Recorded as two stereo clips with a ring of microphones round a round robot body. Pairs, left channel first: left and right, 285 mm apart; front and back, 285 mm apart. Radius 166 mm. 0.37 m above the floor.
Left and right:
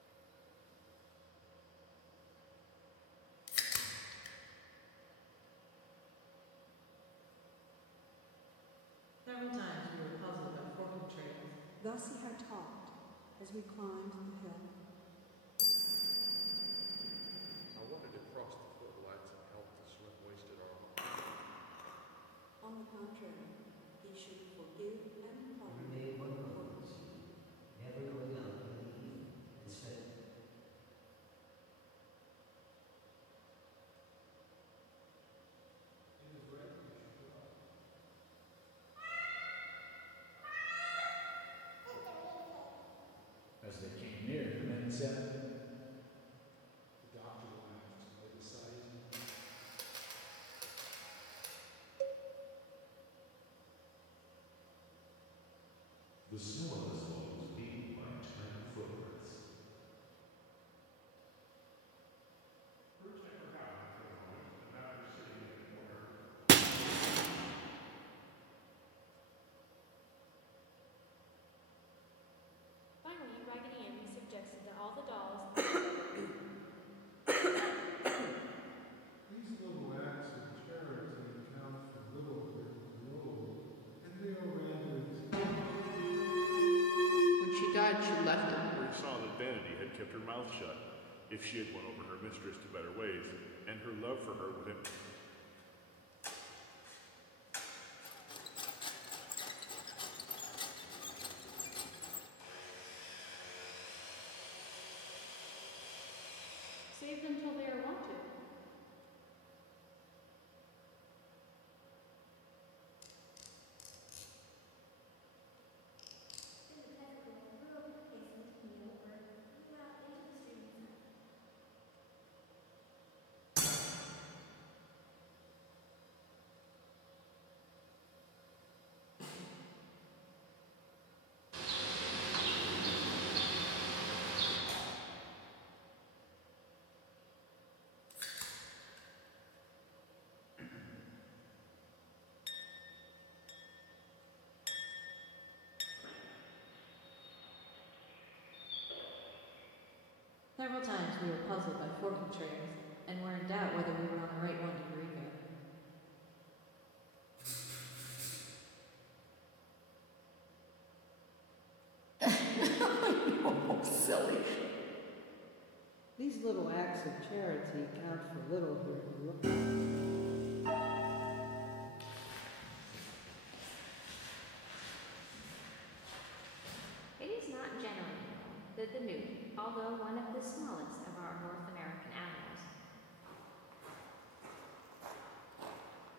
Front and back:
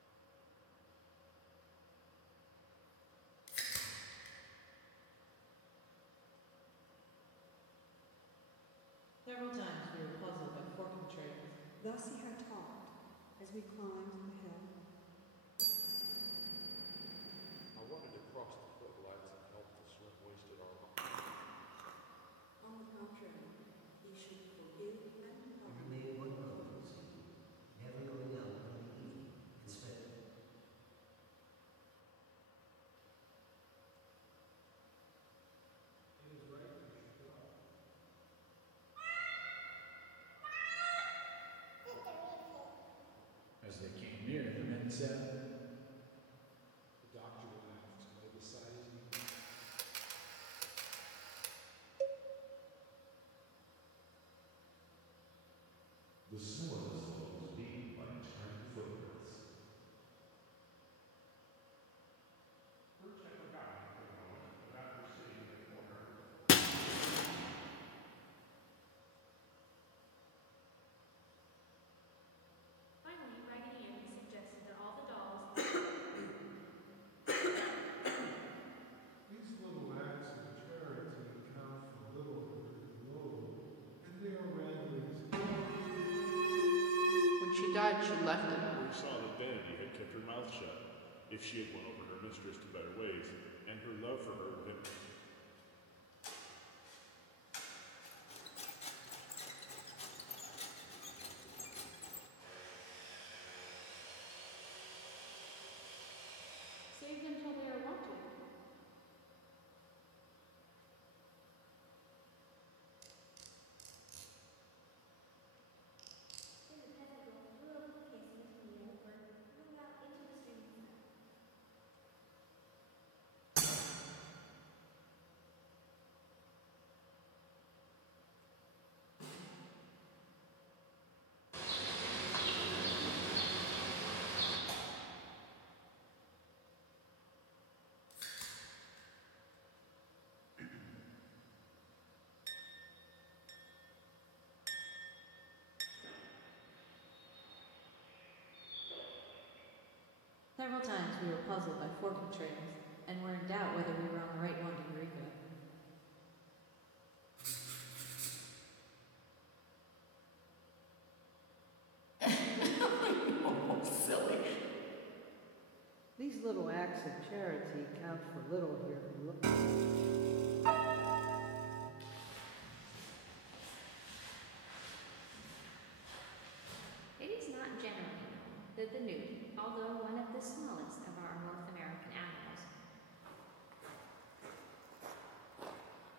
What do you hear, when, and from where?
3.5 s a crack: 55° left, 1.1 m
9.3 s a woman speaking: 65° right, 1.4 m
11.8 s a woman speaking: 35° right, 0.9 m
15.6 s a chime: 95° left, 1.6 m
17.8 s a man speaking: 55° right, 1.1 m
21.0 s chewing: 150° left, 0.9 m
22.6 s a woman speaking: 30° right, 1.9 m
25.7 s a man speaking: 175° right, 4.5 m
36.2 s a man speaking: 95° right, 4 m
39.0 s a cat meowing: 170° right, 2 m
41.8 s a child speaking: 120° right, 1.6 m
43.6 s a man speaking: 170° left, 1.2 m
47.0 s a man speaking: 135° right, 1.5 m
49.1 s a camera shutter: 165° right, 0.9 m
52.0 s a cowbell: 110° right, 0.6 m
56.3 s a man speaking: 105° left, 3 m
63.0 s a man speaking: 75° right, 2.5 m
66.5 s breaking glass: 40° right, 0.5 m
73.0 s a woman speaking: 25° left, 1.4 m
75.6 s a cough: 10° right, 1.0 m
79.3 s a man speaking: 135° left, 2 m
85.3 s an alarm: 150° left, 3 m
87.4 s a woman speaking: 90° left, 0.9 m
88.8 s a man speaking: 20° right, 1.0 m
94.8 s breathing: 10° left, 1.6 m
98.0 s cutlery clinking: 35° left, 0.6 m
102.4 s sawing: 80° left, 2 m
106.9 s a woman speaking: 55° left, 1.1 m
113.0 s cutlery clinking: 130° left, 0.9 m
116.7 s a woman speaking: 125° left, 1.6 m
123.6 s breaking glass: 135° right, 3 m
129.2 s a snare drum: 30° left, 4 m
131.5 s a bird: 80° right, 1.7 m
134.7 s tearing paper: 75° right, 3.5 m
138.1 s a crack: 5° left, 2.5 m
140.6 s throat clearing: 170° left, 1.1 m
142.5 s a clink: 120° left, 0.6 m
146.0 s a squeak: 65° left, 2.5 m
150.6 s a woman speaking: 130° right, 1.0 m
157.4 s writing: 155° right, 2.5 m
162.2 s a giggle: 10° right, 1.0 m
166.2 s a man speaking: 100° left, 0.8 m
169.4 s a piano: 160° right, 0.8 m
172.0 s footsteps: 55° left, 2 m; by 176.9 s 15° left, 8.5 m
177.2 s a woman speaking: 170° left, 0.8 m
183.0 s footsteps: 140° right, 3.5 m; by 186.1 s 65° right, 0.9 m